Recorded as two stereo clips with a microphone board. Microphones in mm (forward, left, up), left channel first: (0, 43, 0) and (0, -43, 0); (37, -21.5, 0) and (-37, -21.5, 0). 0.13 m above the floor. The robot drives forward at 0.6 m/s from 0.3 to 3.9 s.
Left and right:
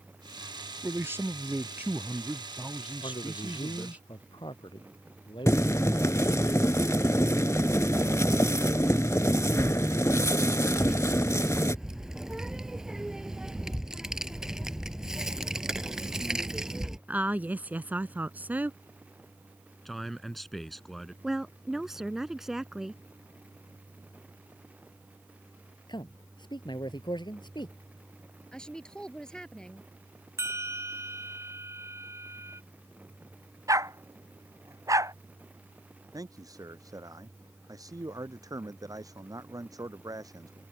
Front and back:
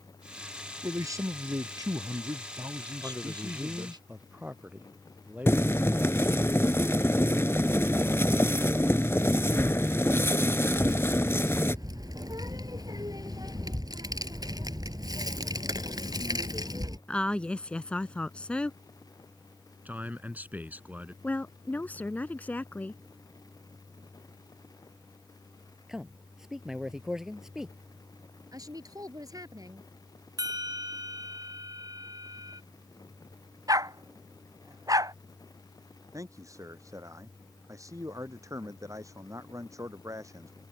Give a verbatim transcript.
Well, at least some of the two hundred thousand under the regime of property. Ah, yes, yes, I thought so. Time and space glided. Well, no, sir, not exactly. Come, speak, my worthy Corsican, speak. I should be told what is happening. Thank you, sir, said I. I see you are determined that I shall not run short of rations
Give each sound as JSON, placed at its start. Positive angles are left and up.
{"t": 0.8, "sound": "a man speaking", "azimuth_deg": -145}
{"t": 3.0, "sound": "a man speaking", "azimuth_deg": 110}
{"t": 5.5, "sound": "boiling", "azimuth_deg": 45}
{"t": 10.8, "sound": "a child speaking", "azimuth_deg": -175}
{"t": 17.1, "sound": "a woman speaking", "azimuth_deg": -55}
{"t": 19.9, "sound": "a man speaking", "azimuth_deg": 175}
{"t": 21.2, "sound": "a woman speaking", "azimuth_deg": -15}
{"t": 25.9, "sound": "a man speaking", "azimuth_deg": 95}
{"t": 28.5, "sound": "a woman speaking", "azimuth_deg": 170}
{"t": 30.4, "sound": "a bell", "azimuth_deg": -150}
{"t": 33.7, "sound": "a dog barking", "azimuth_deg": -140}
{"t": 36.1, "sound": "a man speaking", "azimuth_deg": -135}